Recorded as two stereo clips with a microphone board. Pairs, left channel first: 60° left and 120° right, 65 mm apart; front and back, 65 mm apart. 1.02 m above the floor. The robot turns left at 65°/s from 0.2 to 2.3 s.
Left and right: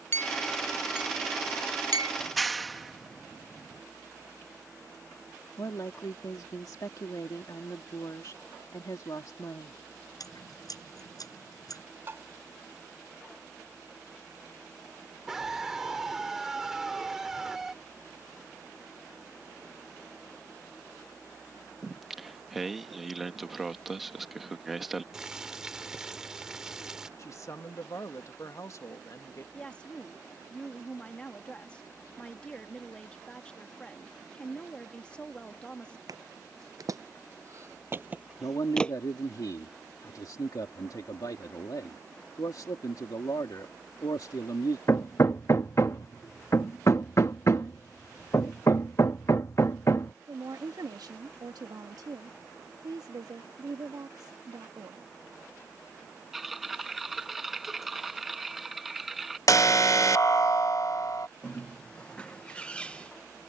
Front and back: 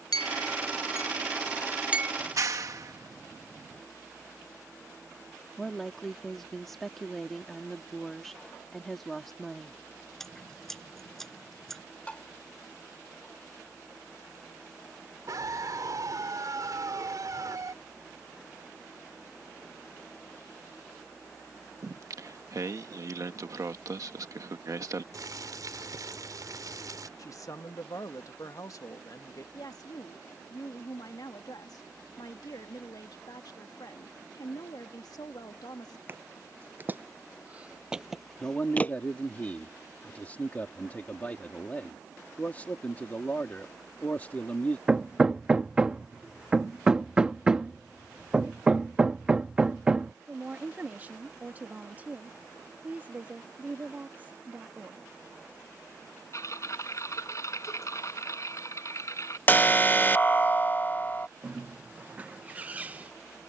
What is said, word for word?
More likely he's been speculating on the bourse and has lost money. Hej, jag gillar inte att prata så jag ska sjunga istället. She summoned the varlet of her household and gave... Yes, you. You whom I now address. My dear middle-aged bachelor friend can nowhere be so well domiciled. No one knew better than he how to sneak up and take a bite at a leg, or slip into the larder, or steal a mute. For more information or to volunteer, please visit LibriVox dot org.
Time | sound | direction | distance
0.1 | a clink | 5° left | ?
2.2 | a clap | 155° left | ?
5.6 | a woman speaking | 85° left | ?
10.2 | dripping | 85° left | ?
12.1 | tapping | 70° right | ?
15.3 | a scream | 155° left | ?
21.8 | singing | 150° left | ?
25.1 | boiling | 160° left | ?
27.2 | a man speaking | 25° left | ?
29.5 | a woman speaking | 15° right | ?
36.1 | footsteps | 125° right | ?
38.4 | a man speaking | 65° left | ?
44.9 | hammering | 105° left | ?
50.3 | a woman speaking | 115° right | ?
56.3 | typing on a keyboard | 35° right | ?
59.5 | an alarm | 55° left | ?
61.4 | a bird | 125° left | ?